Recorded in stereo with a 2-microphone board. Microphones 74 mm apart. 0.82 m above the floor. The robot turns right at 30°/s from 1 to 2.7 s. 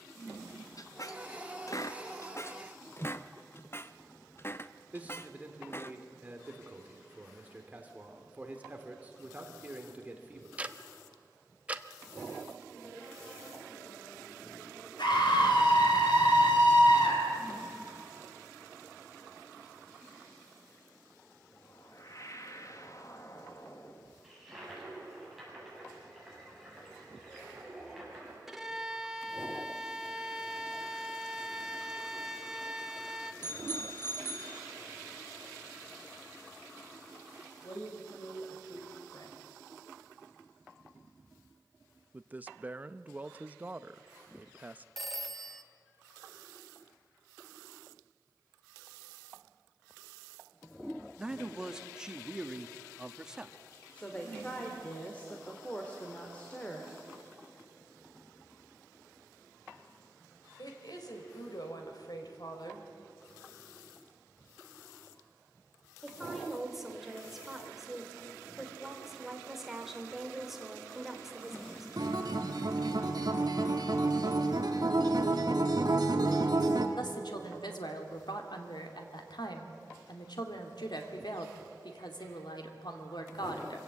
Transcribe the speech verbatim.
This evidently made uh, difficulty for Mister Caswell for his efforts without appearing to get fever. With this baron dwelt his daughter, a past. Neither was she weary of herself. So they tried this, but the horse would not stir. It isn't Budo, I'm afraid, Father. A fine old soldier in spotless uniform, with waxed white mustache and dangling sword, conducts the visitors. Thus the children of Israel were brought under at that time, and the children of Judah prevailed, because they relied upon the Lord God in their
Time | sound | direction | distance
0.8 | a squeak | 50° left (ahead or behind) | 0.6 m
4.9 | a man speaking | 20° right (ahead or behind) | 2.5 m
10.6 | ticking | 20° right (ahead or behind) | 0.8 m
12.7 | a woman speaking | 35° left (ahead or behind) | 8.5 m
15.0 | a scream | 80° left | 4 m
21.5 | a whoosh | 45° left (ahead or behind) | 1.3 m
24.2 | a toilet flushing | centre (ahead or behind) | 7 m
28.5 | a violin | 5° right (ahead or behind) | 1.4 m
33.4 | a bicycle bell | 30° left (ahead or behind) | 2.5 m
37.6 | a woman speaking | 50° left (ahead or behind) | 3.5 m
42.1 | a man speaking | 20° right (ahead or behind) | 0.5 m
45.0 | a phone ringing | centre (ahead or behind) | 0.9 m
51.2 | a man speaking | 10° right (ahead or behind) | 1.1 m
54.0 | a woman speaking | 20° left (ahead or behind) | 2 m
60.6 | a woman speaking | 60° left (ahead or behind) | 3 m
66.0 | a woman speaking | 5° right (ahead or behind) | 2.5 m
72.0 | a guitar | 60° right (ahead or behind) | 1.8 m
77.0 | a woman speaking | 75° left (ahead or behind) | 2.5 m